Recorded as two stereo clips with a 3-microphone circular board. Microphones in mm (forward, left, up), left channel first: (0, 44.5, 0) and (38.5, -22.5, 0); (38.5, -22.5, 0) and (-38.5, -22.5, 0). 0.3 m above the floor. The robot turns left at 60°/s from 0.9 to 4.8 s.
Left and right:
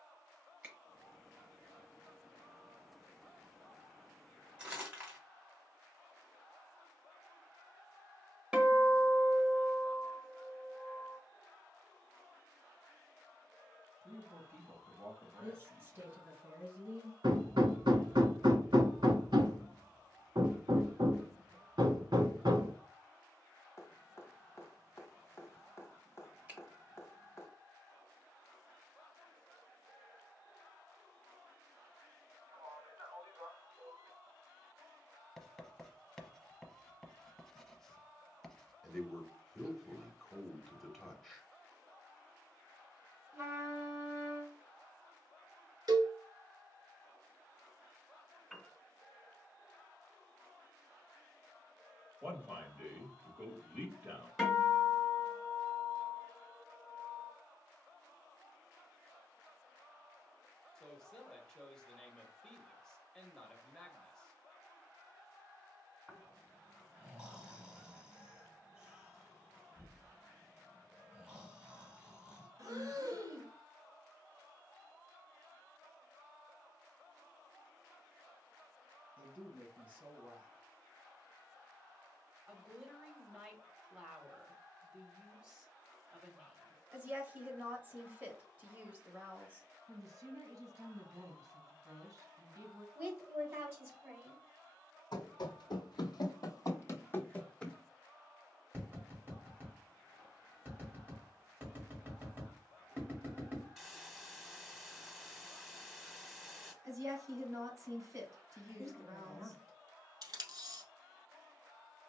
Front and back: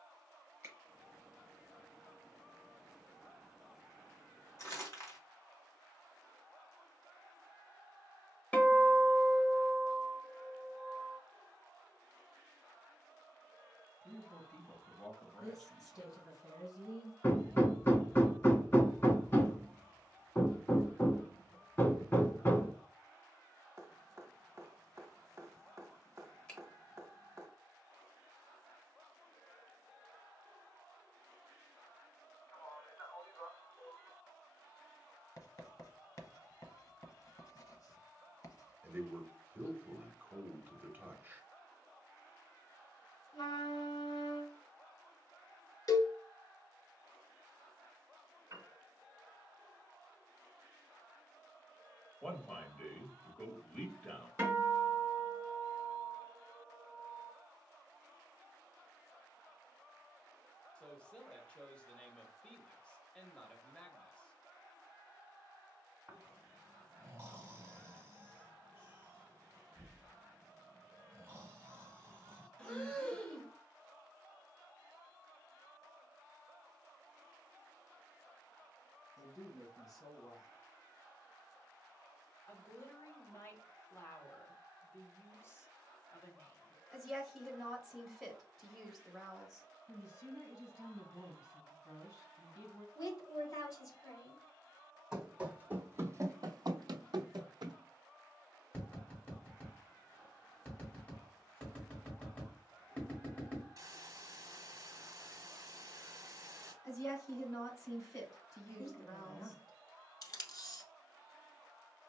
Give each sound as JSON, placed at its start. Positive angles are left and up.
{"t": 0.6, "sound": "a finger snap", "azimuth_deg": -130, "distance_m": 1.6}
{"t": 4.6, "sound": "crumpling", "azimuth_deg": 5, "distance_m": 1.6}
{"t": 8.5, "sound": "a guitar", "azimuth_deg": -20, "distance_m": 0.9}
{"t": 14.0, "sound": "a man speaking", "azimuth_deg": -70, "distance_m": 1.8}
{"t": 15.4, "sound": "a woman speaking", "azimuth_deg": -10, "distance_m": 2.5}
{"t": 17.2, "sound": "hammering", "azimuth_deg": -60, "distance_m": 0.7}
{"t": 23.8, "sound": "dripping", "azimuth_deg": 150, "distance_m": 1.2}
{"t": 26.5, "sound": "a finger snap", "azimuth_deg": -50, "distance_m": 1.3}
{"t": 32.5, "sound": "a man speaking", "azimuth_deg": -35, "distance_m": 2.0}
{"t": 35.4, "sound": "writing", "azimuth_deg": 35, "distance_m": 0.9}
{"t": 38.8, "sound": "a man speaking", "azimuth_deg": -160, "distance_m": 1.1}
{"t": 43.3, "sound": "a trumpet", "azimuth_deg": -5, "distance_m": 1.2}
{"t": 45.9, "sound": "a cowbell", "azimuth_deg": -35, "distance_m": 0.7}
{"t": 48.5, "sound": "a piano", "azimuth_deg": -155, "distance_m": 1.3}
{"t": 52.2, "sound": "a man speaking", "azimuth_deg": -55, "distance_m": 1.1}
{"t": 54.4, "sound": "a guitar", "azimuth_deg": -140, "distance_m": 1.6}
{"t": 60.8, "sound": "a man speaking", "azimuth_deg": 50, "distance_m": 0.9}
{"t": 66.1, "sound": "snoring", "azimuth_deg": -140, "distance_m": 1.2}
{"t": 72.6, "sound": "breathing", "azimuth_deg": -70, "distance_m": 1.4}
{"t": 79.2, "sound": "a man speaking", "azimuth_deg": 0, "distance_m": 1.9}
{"t": 82.5, "sound": "a woman speaking", "azimuth_deg": 10, "distance_m": 1.1}
{"t": 86.9, "sound": "a woman speaking", "azimuth_deg": -85, "distance_m": 1.0}
{"t": 89.9, "sound": "a woman speaking", "azimuth_deg": -35, "distance_m": 2.5}
{"t": 93.0, "sound": "a woman speaking", "azimuth_deg": -15, "distance_m": 1.9}
{"t": 95.1, "sound": "running footsteps", "azimuth_deg": 100, "distance_m": 1.0}
{"t": 98.7, "sound": "tapping", "azimuth_deg": -40, "distance_m": 1.6}
{"t": 103.8, "sound": "a hiss", "azimuth_deg": -150, "distance_m": 1.1}
{"t": 106.8, "sound": "a woman speaking", "azimuth_deg": -35, "distance_m": 2.0}
{"t": 108.7, "sound": "a woman speaking", "azimuth_deg": -25, "distance_m": 2.5}
{"t": 110.2, "sound": "tape being pulled", "azimuth_deg": -35, "distance_m": 1.0}